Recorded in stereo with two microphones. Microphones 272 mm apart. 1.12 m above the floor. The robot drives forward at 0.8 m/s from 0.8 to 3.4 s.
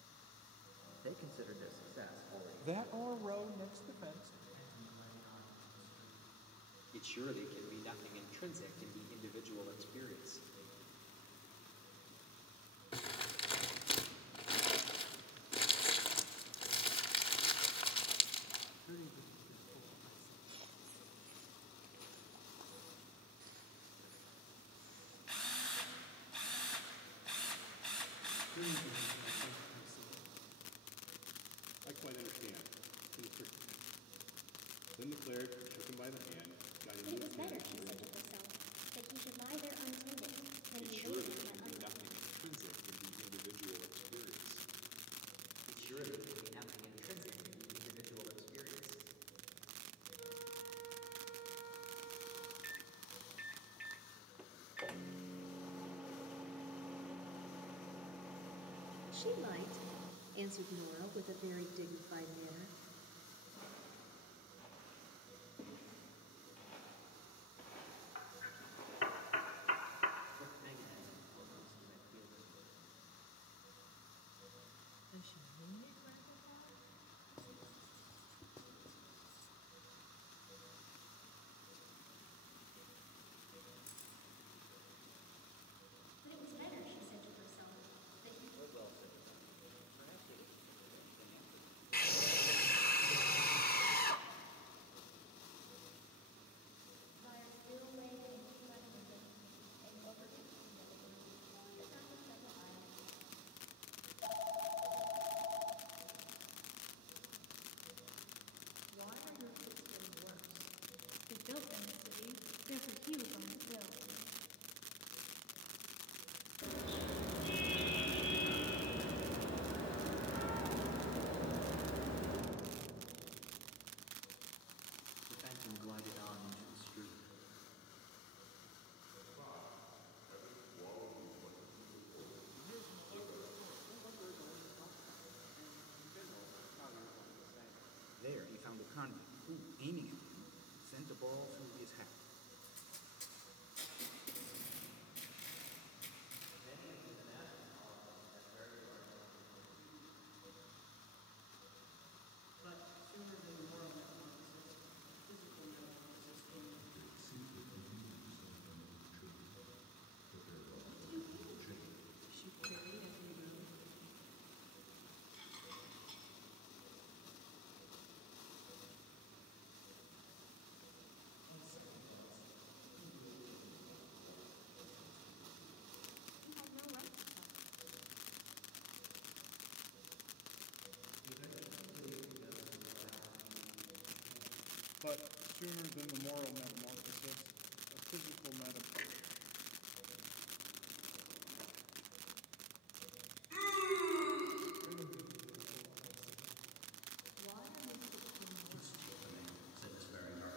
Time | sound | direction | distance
1.0 | a man speaking | 60° right (ahead or behind) | 0.8 m
2.6 | a man speaking | 25° right (ahead or behind) | 0.5 m
4.4 | a man speaking | 75° left (ahead or behind) | 7 m
6.9 | a man speaking | 25° left (ahead or behind) | 1.8 m
12.9 | crumpling | 20° left (ahead or behind) | 0.7 m
18.8 | a man speaking | 65° left (ahead or behind) | 0.6 m
20.5 | footsteps | 20° right (ahead or behind) | 1.1 m
25.3 | a drill | centre (ahead or behind) | 3 m
28.5 | a man speaking | 70° left (ahead or behind) | 1.9 m
31.9 | a man speaking | 35° left (ahead or behind) | 1.0 m
37.1 | a woman speaking | 30° right (ahead or behind) | 1.9 m
40.8 | a man speaking | 25° right (ahead or behind) | 1.1 m
45.7 | a man speaking | 10° left (ahead or behind) | 7 m
50.2 | a flute | 40° left (ahead or behind) | 0.9 m
52.6 | a microwave | 5° right (ahead or behind) | 0.6 m
59.1 | a woman speaking | 45° right (ahead or behind) | 1.0 m
63.5 | footsteps | 15° left (ahead or behind) | 7.5 m
68.2 | hammering | 60° left (ahead or behind) | 1.2 m
70.4 | a man speaking | 35° right (ahead or behind) | 3 m
75.1 | a woman speaking | 50° left (ahead or behind) | 0.8 m
77.3 | writing | 10° left (ahead or behind) | 0.9 m
83.9 | a camera shutter | 85° left | 3.5 m
86.2 | a woman speaking | 85° left | 3 m
88.6 | a man speaking | 70° left (ahead or behind) | 1.3 m
91.9 | a scream | 35° left (ahead or behind) | 0.8 m
97.1 | a woman speaking | 30° left (ahead or behind) | 5 m
104.0 | a phone ringing | 60° left (ahead or behind) | 0.6 m
108.9 | a woman speaking | 55° right (ahead or behind) | 2 m
111.3 | a woman speaking | 35° left (ahead or behind) | 1.7 m
116.6 | a car horn | 45° left (ahead or behind) | 8.5 m
125.3 | a man speaking | 30° left (ahead or behind) | 2 m
129.4 | a man speaking | 60° left (ahead or behind) | 3.5 m
132.5 | a man speaking | 65° left (ahead or behind) | 1.4 m
133.9 | a man speaking | 40° left (ahead or behind) | 2.5 m
138.2 | a man speaking | 70° right (ahead or behind) | 0.8 m
142.6 | tape being pulled | 25° left (ahead or behind) | 4.5 m
146.6 | a man speaking | 15° left (ahead or behind) | 7.5 m
152.6 | a man speaking | 80° left | 4.5 m
156.8 | a man speaking | 80° left | 5 m
160.8 | a woman speaking | 65° right (ahead or behind) | 2.5 m
162.6 | cutlery clinking | 75° right (ahead or behind) | 3.5 m
165.3 | dishes clattering | 20° left (ahead or behind) | 5 m
171.5 | a man speaking | 85° left | 4.5 m
176.4 | a woman speaking | 75° left (ahead or behind) | 0.8 m
181.2 | a man speaking | 85° left | 9 m
185.0 | a man speaking | 35° left (ahead or behind) | 0.7 m
188.9 | a clunk | 35° left (ahead or behind) | 0.9 m
193.5 | a scream | 35° left (ahead or behind) | 7 m
194.8 | a man speaking | 40° right (ahead or behind) | 4 m
197.4 | a woman speaking | 85° left | 1.5 m
198.7 | a man speaking | 85° left | 6 m